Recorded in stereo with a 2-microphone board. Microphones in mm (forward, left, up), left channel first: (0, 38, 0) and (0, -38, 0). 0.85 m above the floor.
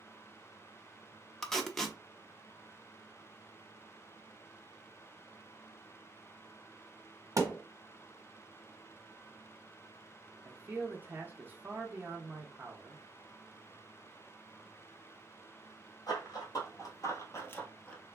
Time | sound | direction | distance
1.4 | tape being pulled | 5° left (ahead or behind) | 0.6 m
7.4 | a thud | 45° right (ahead or behind) | 0.9 m
10.4 | a man speaking | 25° right (ahead or behind) | 0.6 m
16.1 | running footsteps | 60° left (ahead or behind) | 1.6 m